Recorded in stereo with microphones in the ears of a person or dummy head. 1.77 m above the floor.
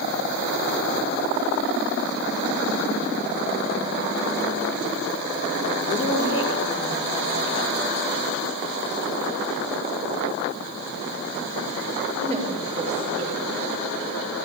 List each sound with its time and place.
5.9 s a woman speaking: 25° left (ahead or behind), 5.5 m
12.2 s a woman speaking: 35° right (ahead or behind), 7 m